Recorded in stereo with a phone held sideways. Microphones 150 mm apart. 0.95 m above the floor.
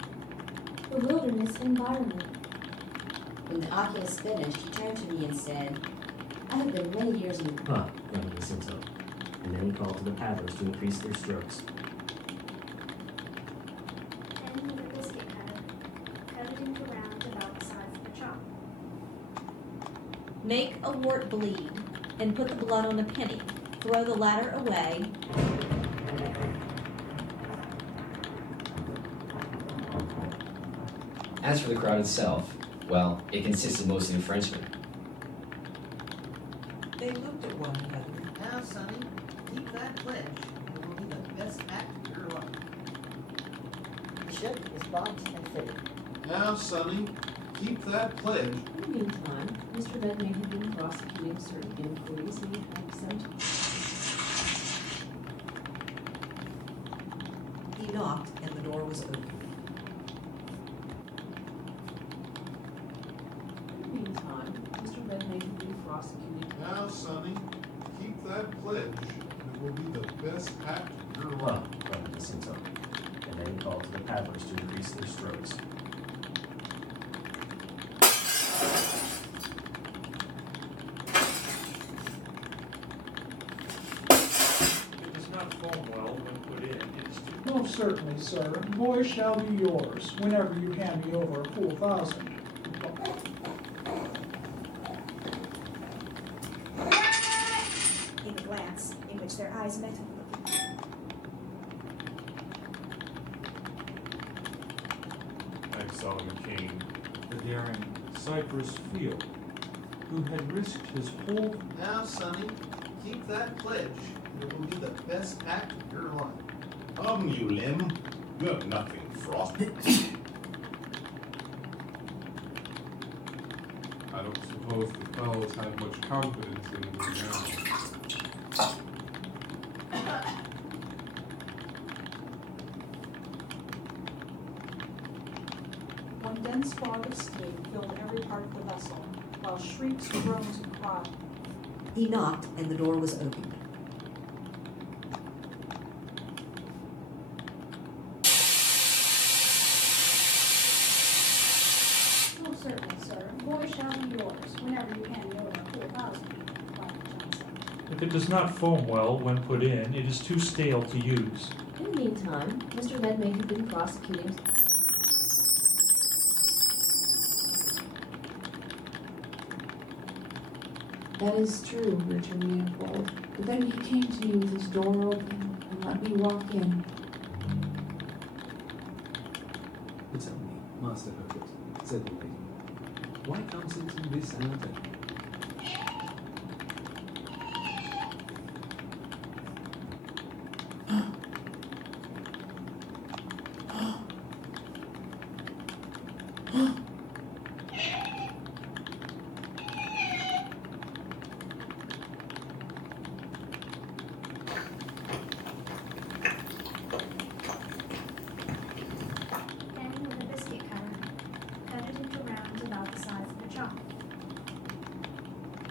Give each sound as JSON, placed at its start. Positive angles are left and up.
{"t": 0.9, "sound": "a woman speaking", "side_deg": 30, "distance_m": 0.7}
{"t": 3.5, "sound": "a woman speaking", "side_deg": 50, "distance_m": 0.9}
{"t": 7.7, "sound": "a man speaking", "side_deg": 10, "distance_m": 1.7}
{"t": 14.4, "sound": "a woman speaking", "side_deg": 55, "distance_m": 1.0}
{"t": 20.4, "sound": "a woman speaking", "side_deg": -45, "distance_m": 0.6}
{"t": 25.3, "sound": "a crack", "side_deg": 10, "distance_m": 1.2}
{"t": 31.4, "sound": "a man speaking", "side_deg": -35, "distance_m": 1.4}
{"t": 37.0, "sound": "a woman speaking", "side_deg": -35, "distance_m": 1.3}
{"t": 38.3, "sound": "a man speaking", "side_deg": -5, "distance_m": 1.1}
{"t": 44.2, "sound": "a man speaking", "side_deg": 10, "distance_m": 0.6}
{"t": 46.2, "sound": "a man speaking", "side_deg": 35, "distance_m": 0.9}
{"t": 48.7, "sound": "a woman speaking", "side_deg": -50, "distance_m": 1.5}
{"t": 53.4, "sound": "crumpling", "side_deg": -45, "distance_m": 1.4}
{"t": 57.8, "sound": "a woman speaking", "side_deg": 0, "distance_m": 0.7}
{"t": 63.7, "sound": "a woman speaking", "side_deg": 30, "distance_m": 0.9}
{"t": 66.5, "sound": "a man speaking", "side_deg": -20, "distance_m": 1.3}
{"t": 71.4, "sound": "a man speaking", "side_deg": 30, "distance_m": 1.0}
{"t": 78.0, "sound": "breaking glass", "side_deg": -60, "distance_m": 0.7}
{"t": 84.9, "sound": "a man speaking", "side_deg": -75, "distance_m": 0.7}
{"t": 87.5, "sound": "a woman speaking", "side_deg": 30, "distance_m": 1.1}
{"t": 93.0, "sound": "a cat meowing", "side_deg": 15, "distance_m": 1.8}
{"t": 96.9, "sound": "a dropped coin", "side_deg": 35, "distance_m": 1.1}
{"t": 98.2, "sound": "a woman speaking", "side_deg": -25, "distance_m": 0.6}
{"t": 100.5, "sound": "a clink", "side_deg": -50, "distance_m": 1.0}
{"t": 105.7, "sound": "a man speaking", "side_deg": -30, "distance_m": 1.0}
{"t": 107.3, "sound": "a man speaking", "side_deg": -25, "distance_m": 0.5}
{"t": 111.7, "sound": "a man speaking", "side_deg": 75, "distance_m": 1.2}
{"t": 117.0, "sound": "a man speaking", "side_deg": 25, "distance_m": 1.4}
{"t": 119.6, "sound": "a sneeze", "side_deg": 20, "distance_m": 1.8}
{"t": 124.1, "sound": "a man speaking", "side_deg": -20, "distance_m": 0.6}
{"t": 127.0, "sound": "dripping", "side_deg": -15, "distance_m": 1.3}
{"t": 129.9, "sound": "a cough", "side_deg": 10, "distance_m": 0.5}
{"t": 136.2, "sound": "a woman speaking", "side_deg": 25, "distance_m": 1.2}
{"t": 140.0, "sound": "a splash", "side_deg": -70, "distance_m": 0.9}
{"t": 141.9, "sound": "a woman speaking", "side_deg": -20, "distance_m": 0.6}
{"t": 148.2, "sound": "frying", "side_deg": 35, "distance_m": 0.8}
{"t": 152.4, "sound": "a woman speaking", "side_deg": 20, "distance_m": 1.1}
{"t": 157.9, "sound": "a man speaking", "side_deg": 40, "distance_m": 0.6}
{"t": 161.8, "sound": "a woman speaking", "side_deg": 30, "distance_m": 0.6}
{"t": 164.4, "sound": "a chime", "side_deg": 30, "distance_m": 0.5}
{"t": 171.2, "sound": "a woman speaking", "side_deg": -25, "distance_m": 0.8}
{"t": 177.3, "sound": "a ringtone", "side_deg": -5, "distance_m": 1.3}
{"t": 180.1, "sound": "a man speaking", "side_deg": 0, "distance_m": 0.8}
{"t": 185.6, "sound": "a squeak", "side_deg": -30, "distance_m": 0.9}
{"t": 190.9, "sound": "a gasp", "side_deg": -50, "distance_m": 0.8}
{"t": 197.7, "sound": "a squeak", "side_deg": 50, "distance_m": 1.3}
{"t": 204.5, "sound": "chewing", "side_deg": 85, "distance_m": 0.6}
{"t": 209.8, "sound": "a woman speaking", "side_deg": 0, "distance_m": 1.3}